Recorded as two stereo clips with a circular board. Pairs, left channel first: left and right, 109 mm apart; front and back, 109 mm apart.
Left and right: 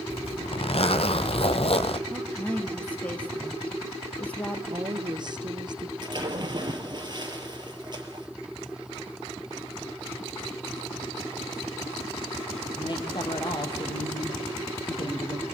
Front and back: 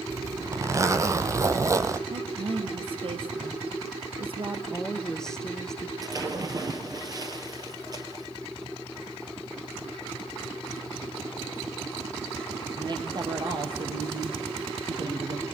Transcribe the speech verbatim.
kind of space is that always stays together? Make cover it all so we can get into the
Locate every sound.
0.1 s a zipper: 120° left, 0.9 m
2.1 s a woman speaking: 165° left, 2 m
4.7 s a woman speaking: 80° right, 1.6 m
6.0 s a splash: 130° right, 3 m
12.8 s a woman speaking: 135° left, 3.5 m